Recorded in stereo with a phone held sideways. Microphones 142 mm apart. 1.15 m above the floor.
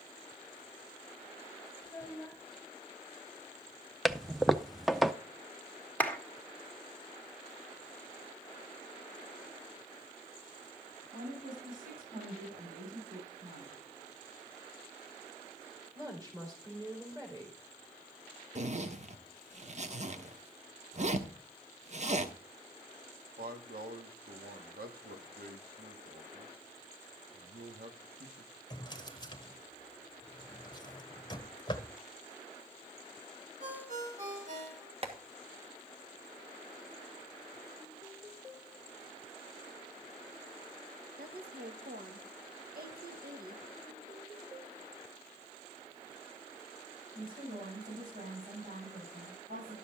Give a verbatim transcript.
Lunch must be nearly ready. Five dollars for one. That's what Dave Smith offers. You'll have to keep it. Douglas Hay Corn, eighteen eighty. Mister Lawrence and his grandson died of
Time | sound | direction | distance
1.8 | a child speaking | 15° left (ahead or behind) | 1.7 m
4.0 | a toilet flushing | centre (ahead or behind) | 0.5 m
6.0 | a clap | 10° left (ahead or behind) | 1.4 m
11.1 | a woman speaking | 70° right (ahead or behind) | 7 m
15.9 | a woman speaking | 25° right (ahead or behind) | 4.5 m
18.6 | a zipper | 50° right (ahead or behind) | 1.0 m
23.4 | a man speaking | 85° right | 1.9 m
28.7 | a drawer | 30° left (ahead or behind) | 1.1 m
33.6 | a ringtone | 55° right (ahead or behind) | 3.5 m
35.0 | tapping | 40° right (ahead or behind) | 1.5 m
41.2 | a woman speaking | 75° right (ahead or behind) | 1.5 m
47.1 | a woman speaking | 70° right (ahead or behind) | 7.5 m